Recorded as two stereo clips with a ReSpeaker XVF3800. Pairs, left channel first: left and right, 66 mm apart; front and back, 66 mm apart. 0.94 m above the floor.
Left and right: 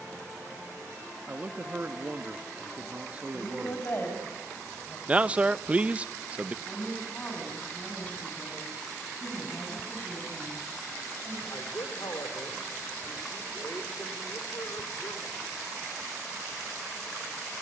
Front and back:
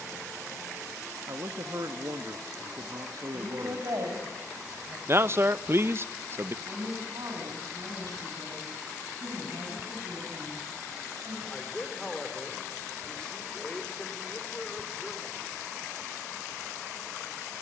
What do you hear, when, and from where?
1.3 s a man speaking: 150° right, 1.0 m
3.3 s a woman speaking: 145° left, 6 m
5.1 s a man speaking: 150° right, 0.6 m
6.7 s a woman speaking: 160° left, 9 m
11.5 s a man speaking: 75° left, 4 m